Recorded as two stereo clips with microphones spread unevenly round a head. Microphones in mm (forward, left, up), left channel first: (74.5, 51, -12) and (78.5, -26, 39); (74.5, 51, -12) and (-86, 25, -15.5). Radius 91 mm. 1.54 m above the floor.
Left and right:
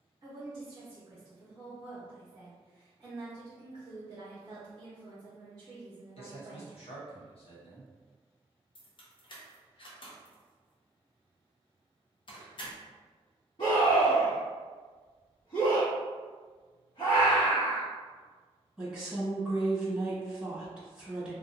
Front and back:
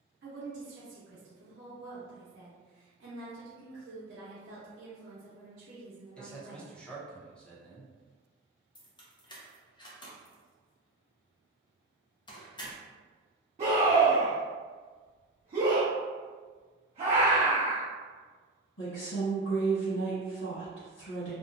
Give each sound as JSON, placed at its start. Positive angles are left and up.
{"t": 0.2, "sound": "a woman speaking", "azimuth_deg": -155, "distance_m": 0.9}
{"t": 6.2, "sound": "a man speaking", "azimuth_deg": 95, "distance_m": 0.9}
{"t": 8.8, "sound": "keys jangling", "azimuth_deg": 55, "distance_m": 0.7}
{"t": 13.6, "sound": "a scream", "azimuth_deg": 135, "distance_m": 0.8}
{"t": 18.8, "sound": "a woman speaking", "azimuth_deg": -15, "distance_m": 1.3}